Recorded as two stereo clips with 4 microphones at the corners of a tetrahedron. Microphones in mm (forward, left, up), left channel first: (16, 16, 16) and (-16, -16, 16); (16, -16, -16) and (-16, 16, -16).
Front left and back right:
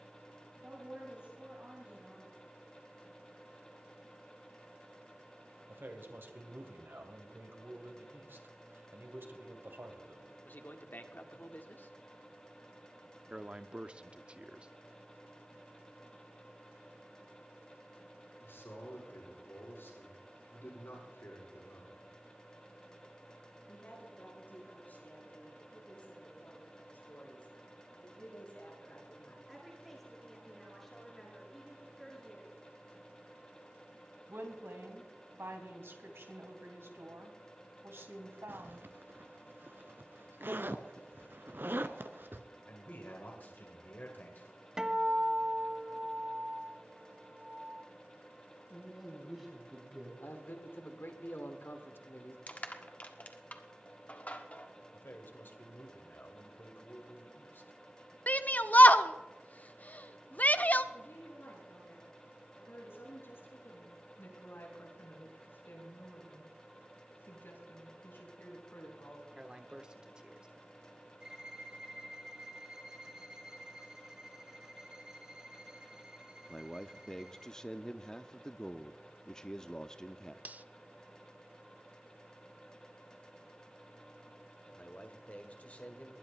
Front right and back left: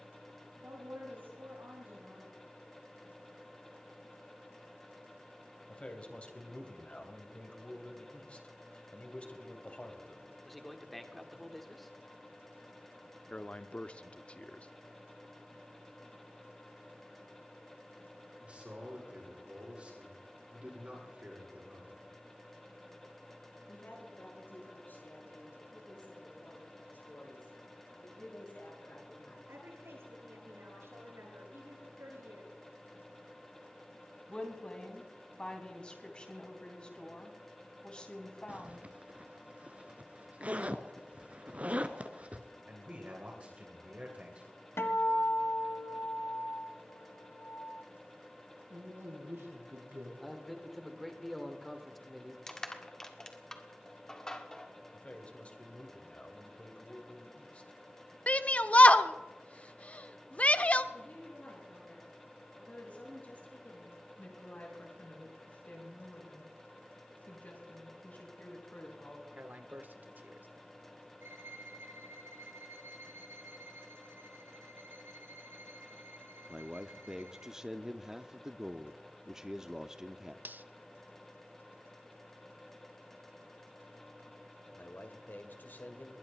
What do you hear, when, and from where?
0.6 s a woman speaking: 165° left, 4.5 m
5.7 s a man speaking: 105° right, 2.5 m
10.4 s a man speaking: 45° left, 1.5 m
13.3 s a man speaking: 85° right, 0.7 m
18.4 s a man speaking: 75° left, 8 m
23.7 s a woman speaking: 5° right, 8 m
29.5 s a woman speaking: 130° left, 9.5 m
34.3 s a woman speaking: 110° right, 3.5 m
38.5 s a zipper: 170° right, 1.0 m
42.7 s a man speaking: 85° left, 2.5 m
44.8 s a guitar: 60° right, 1.3 m
48.7 s a man speaking: 135° left, 4 m
50.2 s a man speaking: 45° left, 2 m
52.5 s crushing: 20° left, 1.6 m
54.9 s a man speaking: 15° left, 2.5 m
58.3 s a shout: 5° left, 0.9 m
60.9 s a woman speaking: 10° left, 7.5 m
64.2 s a woman speaking: 5° left, 6 m
69.3 s a man speaking: 160° left, 1.5 m
71.2 s a violin: 150° left, 1.5 m
76.5 s a man speaking: 90° left, 0.6 m
80.5 s cutlery clinking: 175° left, 0.5 m
84.8 s a man speaking: 10° right, 2 m